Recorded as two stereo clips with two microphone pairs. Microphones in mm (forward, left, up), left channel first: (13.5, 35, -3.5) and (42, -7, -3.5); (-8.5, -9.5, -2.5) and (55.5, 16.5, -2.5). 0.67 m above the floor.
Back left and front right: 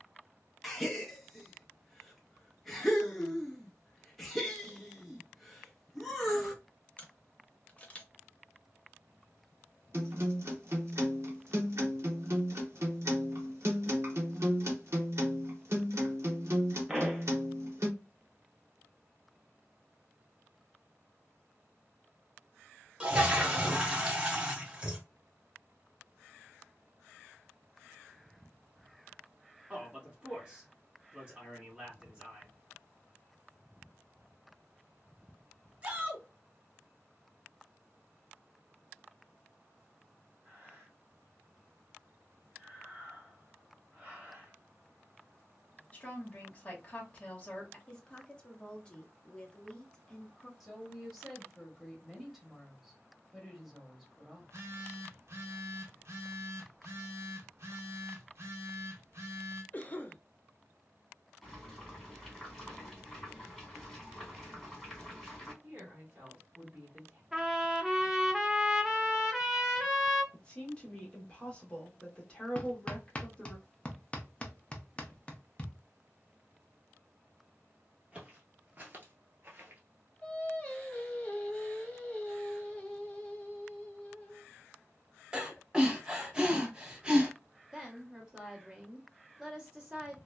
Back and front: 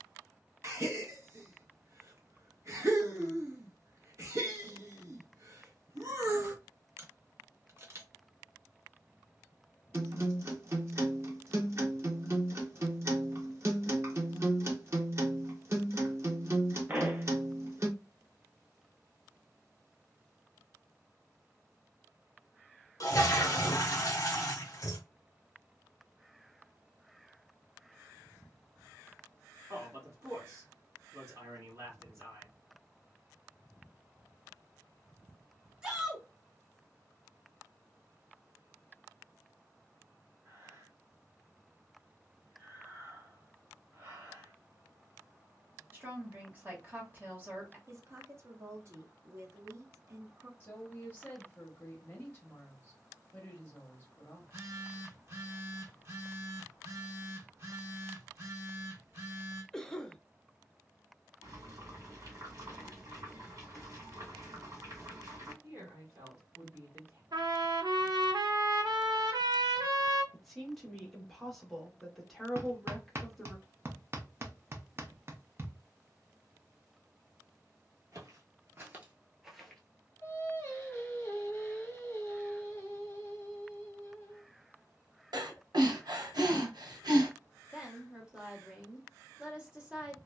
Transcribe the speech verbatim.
Oh, but of course. Rug's irony laughed in his eye. No! Strong drinks like cocktails are... His pockets were bulgy with wheat and crook. So we have said for a great many tomorrows, but it is always put off. Here, I felt, would be the... It seemed to me impossible that the terrible wreck of the... Then, replied Ring, let us decide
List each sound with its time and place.
0.6 s a gasp: 35° left, 0.8 m
7.0 s a camera shutter: 65° left, 0.6 m
9.9 s a guitar: 25° right, 0.7 m
16.9 s a pop: 10° left, 0.7 m
23.0 s a toilet flushing: 120° right, 0.6 m
29.7 s a man speaking: 10° left, 1.7 m
35.8 s a shout: 40° right, 1.0 m
40.5 s breathing: 5° right, 1.3 m
45.9 s a woman speaking: 70° left, 1.2 m
47.9 s a woman speaking: 55° left, 0.8 m
50.6 s a woman speaking: 140° right, 0.9 m
54.4 s a phone buzzing: 25° right, 0.8 m
59.7 s a cough: 125° left, 0.5 m
61.4 s boiling: 35° left, 1.7 m
65.6 s a woman speaking: 5° right, 1.4 m
67.3 s a trumpet: 25° left, 0.6 m
70.3 s a woman speaking: 110° left, 0.9 m
72.5 s hammering: 60° left, 0.5 m
78.1 s footsteps: 5° left, 1.1 m; by 79.8 s 80° right, 0.9 m
80.2 s singing: 175° left, 0.8 m
85.3 s breathing: 20° left, 0.7 m
87.7 s a woman speaking: 15° right, 0.9 m